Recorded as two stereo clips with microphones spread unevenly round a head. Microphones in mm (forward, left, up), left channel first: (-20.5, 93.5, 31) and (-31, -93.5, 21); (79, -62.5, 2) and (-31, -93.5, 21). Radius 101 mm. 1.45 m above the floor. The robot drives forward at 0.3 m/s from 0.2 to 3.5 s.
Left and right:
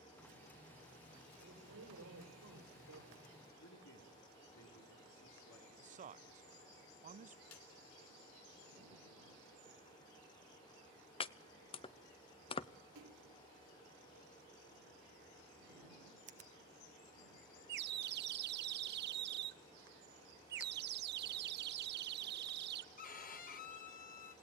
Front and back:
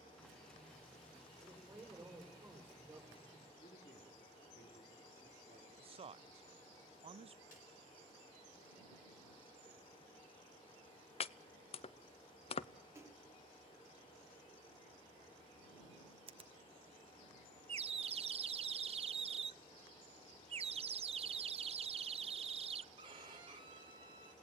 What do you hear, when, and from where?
1.4 s a man speaking: 90° right, 4.5 m; by 3.3 s 95° right, 4.5 m
3.6 s a man speaking: 70° left, 3 m
5.8 s a man speaking: 130° right, 0.5 m
7.5 s a snare drum: 70° left, 3 m
11.2 s chopping: 25° left, 0.5 m
12.9 s a splash: 95° right, 3 m
16.3 s a finger snap: 140° right, 1.0 m
17.7 s a bird: 130° right, 0.7 m
23.0 s a violin: 130° left, 1.4 m